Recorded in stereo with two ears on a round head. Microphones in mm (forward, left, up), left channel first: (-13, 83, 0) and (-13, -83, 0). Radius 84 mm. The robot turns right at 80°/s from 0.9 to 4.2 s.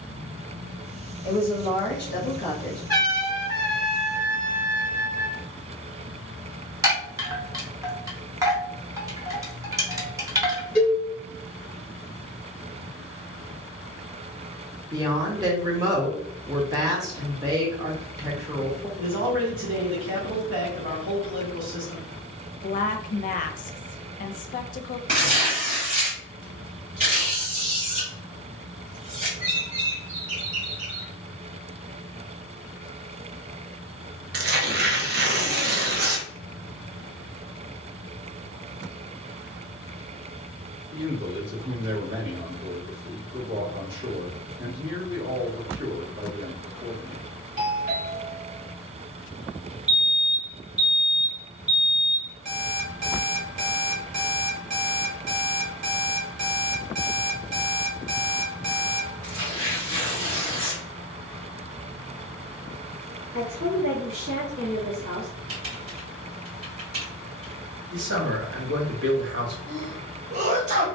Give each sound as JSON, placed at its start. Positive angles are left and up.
{"t": 1.2, "sound": "a woman speaking", "azimuth_deg": 55, "distance_m": 1.1}
{"t": 2.9, "sound": "a trumpet", "azimuth_deg": -155, "distance_m": 1.5}
{"t": 6.8, "sound": "a chime", "side_deg": -20, "distance_m": 0.8}
{"t": 10.8, "sound": "a cowbell", "side_deg": 30, "distance_m": 1.0}
{"t": 14.9, "sound": "a woman speaking", "side_deg": -20, "distance_m": 0.7}
{"t": 19.0, "sound": "a man speaking", "side_deg": -80, "distance_m": 1.2}
{"t": 22.6, "sound": "a woman speaking", "side_deg": 45, "distance_m": 0.5}
{"t": 25.1, "sound": "tearing paper", "side_deg": -45, "distance_m": 1.5}
{"t": 29.4, "sound": "a bird", "side_deg": -75, "distance_m": 1.2}
{"t": 34.3, "sound": "tearing paper", "side_deg": -55, "distance_m": 0.5}
{"t": 40.9, "sound": "a man speaking", "side_deg": -60, "distance_m": 1.7}
{"t": 47.6, "sound": "a doorbell", "side_deg": -45, "distance_m": 1.4}
{"t": 49.9, "sound": "a fire alarm", "side_deg": -5, "distance_m": 1.0}
{"t": 52.5, "sound": "an alarm clock", "side_deg": -55, "distance_m": 1.3}
{"t": 59.2, "sound": "tearing paper", "side_deg": -70, "distance_m": 1.6}
{"t": 63.3, "sound": "a woman speaking", "side_deg": -75, "distance_m": 1.2}
{"t": 65.5, "sound": "typing on a keyboard", "side_deg": -85, "distance_m": 1.8}
{"t": 67.9, "sound": "a man speaking", "side_deg": -70, "distance_m": 1.1}
{"t": 69.7, "sound": "a sneeze", "side_deg": -45, "distance_m": 0.9}